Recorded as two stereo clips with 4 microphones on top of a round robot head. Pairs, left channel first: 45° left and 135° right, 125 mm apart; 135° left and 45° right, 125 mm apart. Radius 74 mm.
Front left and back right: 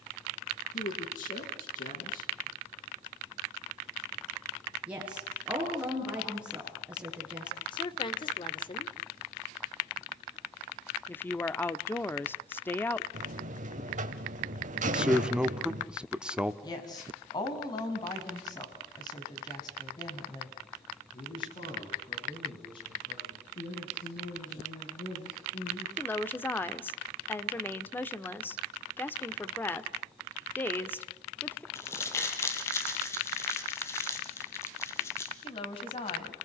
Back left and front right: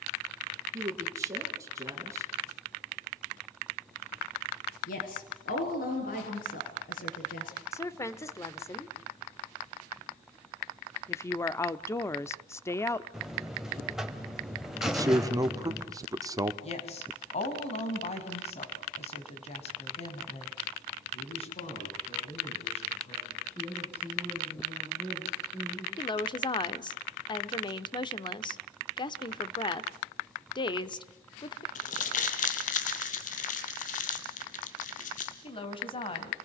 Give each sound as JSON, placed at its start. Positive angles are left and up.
{"t": 0.7, "sound": "a woman speaking", "azimuth_deg": 25, "distance_m": 5.5}
{"t": 4.9, "sound": "a woman speaking", "azimuth_deg": 140, "distance_m": 8.0}
{"t": 7.7, "sound": "a woman speaking", "azimuth_deg": 80, "distance_m": 1.9}
{"t": 11.1, "sound": "a woman speaking", "azimuth_deg": 100, "distance_m": 0.9}
{"t": 13.1, "sound": "a buzzer", "azimuth_deg": -130, "distance_m": 2.0}
{"t": 14.8, "sound": "a man speaking", "azimuth_deg": -65, "distance_m": 1.4}
{"t": 16.6, "sound": "a woman speaking", "azimuth_deg": 100, "distance_m": 5.0}
{"t": 21.1, "sound": "a man speaking", "azimuth_deg": 95, "distance_m": 8.0}
{"t": 23.5, "sound": "a woman speaking", "azimuth_deg": 65, "distance_m": 6.0}
{"t": 26.0, "sound": "a woman speaking", "azimuth_deg": 110, "distance_m": 1.5}
{"t": 31.8, "sound": "crumpling", "azimuth_deg": 115, "distance_m": 3.0}
{"t": 35.4, "sound": "a woman speaking", "azimuth_deg": 90, "distance_m": 3.5}